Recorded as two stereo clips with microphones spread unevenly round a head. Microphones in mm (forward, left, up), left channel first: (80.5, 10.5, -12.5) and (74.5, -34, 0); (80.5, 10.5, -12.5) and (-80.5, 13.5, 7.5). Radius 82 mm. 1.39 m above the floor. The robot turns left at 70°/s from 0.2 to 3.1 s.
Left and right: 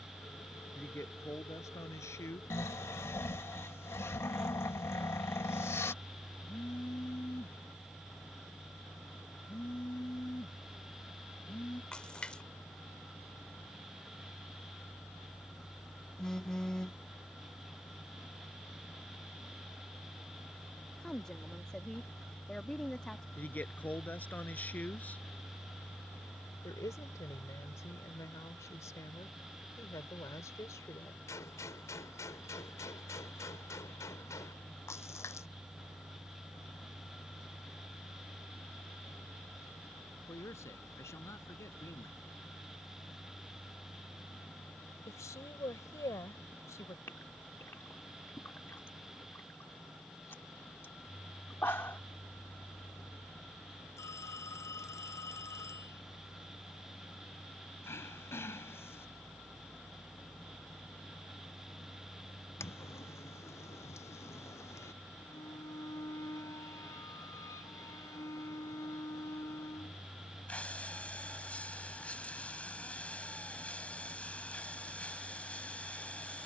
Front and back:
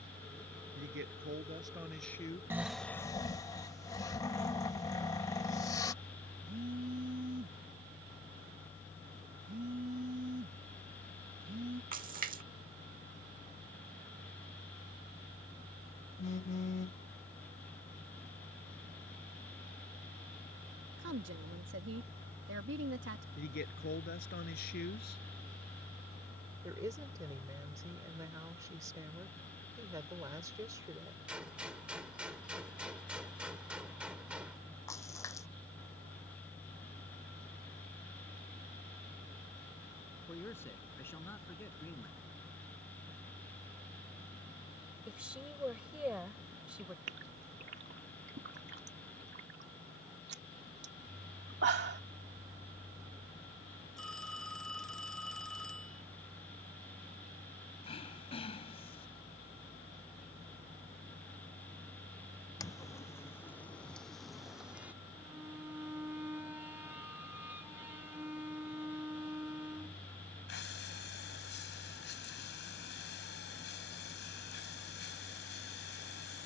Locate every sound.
0.8 s a man speaking: 175° left; by 2.4 s 60° left
2.5 s snoring: 110° left; by 5.9 s 70° left
6.4 s a phone buzzing: 140° left
11.9 s a splash: 170° left
16.2 s a phone buzzing: 5° right
21.0 s a woman speaking: 170° left
23.4 s a man speaking: 30° left
26.6 s a woman speaking: 110° left
31.3 s a gunshot: 95° left
34.9 s a splash: 70° left
40.3 s a man speaking: 75° left
45.1 s a woman speaking: 95° left
47.1 s a gasp: 160° left
54.0 s a phone ringing: 90° left
57.8 s throat clearing: 55° left
62.6 s footsteps: 70° left; by 64.9 s 105° left
65.2 s a violin: 100° left
70.5 s breathing: 20° left